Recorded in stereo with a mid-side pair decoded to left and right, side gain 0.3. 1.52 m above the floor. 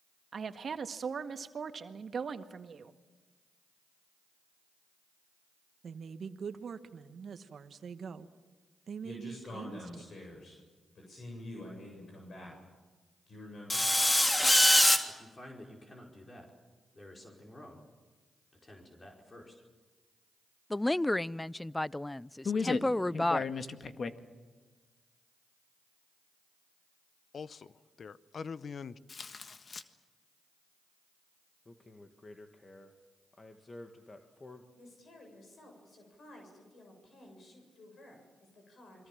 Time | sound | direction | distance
0.3 | a woman speaking | 60° right | 1.7 m
5.8 | a woman speaking | 65° right | 1.4 m
9.0 | a man speaking | 65° left | 8 m
13.7 | a drill | 20° left | 3 m
15.1 | a man speaking | 35° left | 5.5 m
20.7 | a woman speaking | 15° left | 0.5 m
22.4 | a man speaking | 55° left | 1.9 m
27.3 | a man speaking | 60° left | 0.9 m
29.1 | tearing paper | 50° left | 1.5 m
31.6 | a man speaking | 35° left | 2 m
34.8 | a woman speaking | 65° left | 7 m